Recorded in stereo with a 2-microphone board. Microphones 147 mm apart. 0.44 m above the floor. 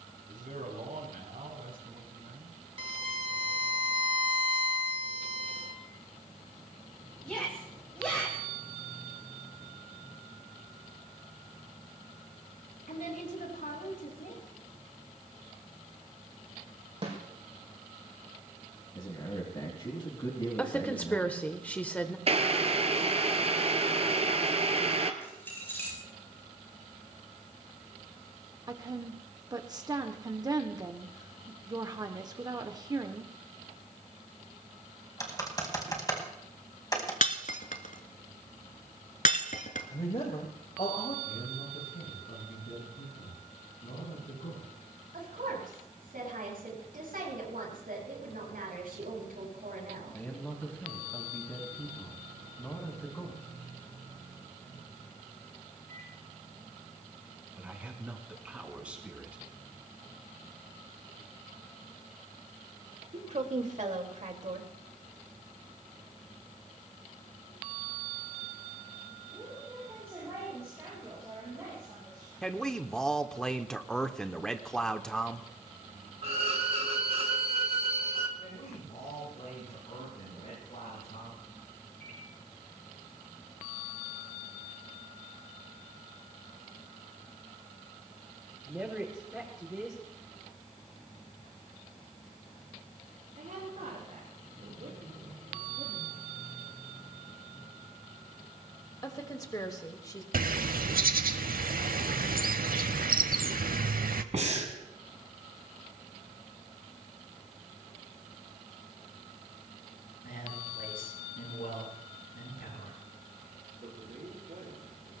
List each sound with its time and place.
0.3 s a man speaking: 75° right (ahead or behind), 5.5 m
2.8 s a violin: 40° right (ahead or behind), 1.4 m
7.2 s a shout: 10° left (ahead or behind), 2.5 m
12.9 s a woman speaking: 75° left (ahead or behind), 5 m
17.0 s a snare drum: 45° right (ahead or behind), 4.5 m
18.9 s a man speaking: 30° left (ahead or behind), 3 m
20.6 s a woman speaking: 10° left (ahead or behind), 1.2 m
22.3 s boiling: 45° right (ahead or behind), 1.2 m
25.2 s keys jangling: 15° left (ahead or behind), 6.5 m
28.7 s a woman speaking: 25° right (ahead or behind), 1.0 m
35.2 s typing on a keyboard: 25° left (ahead or behind), 2.5 m
37.2 s breaking glass: 60° left (ahead or behind), 1.1 m
39.9 s a man speaking: 45° left (ahead or behind), 2 m
41.2 s a man speaking: 60° left (ahead or behind), 10 m
45.1 s a woman speaking: 70° right (ahead or behind), 6.5 m
50.1 s a man speaking: 15° left (ahead or behind), 2.5 m
55.9 s a microwave: 75° right (ahead or behind), 9 m
57.5 s a man speaking: 10° right (ahead or behind), 3.5 m
63.1 s a woman speaking: 55° right (ahead or behind), 2 m
69.3 s a woman speaking: 20° right (ahead or behind), 9 m
72.4 s a man speaking: 5° left (ahead or behind), 0.9 m
76.2 s a violin: 45° right (ahead or behind), 1.8 m
78.4 s a man speaking: 45° left (ahead or behind), 9.5 m
82.0 s a microwave: 80° left, 7 m
88.7 s a woman speaking: 5° right (ahead or behind), 6 m
93.4 s a woman speaking: 55° right (ahead or behind), 6 m
99.0 s a woman speaking: 25° left (ahead or behind), 2 m
100.3 s a bird: 80° right, 0.7 m
104.3 s breathing: 50° right (ahead or behind), 1.6 m
110.2 s a man speaking: 80° left, 7.5 m
113.8 s a man speaking: 65° right (ahead or behind), 6 m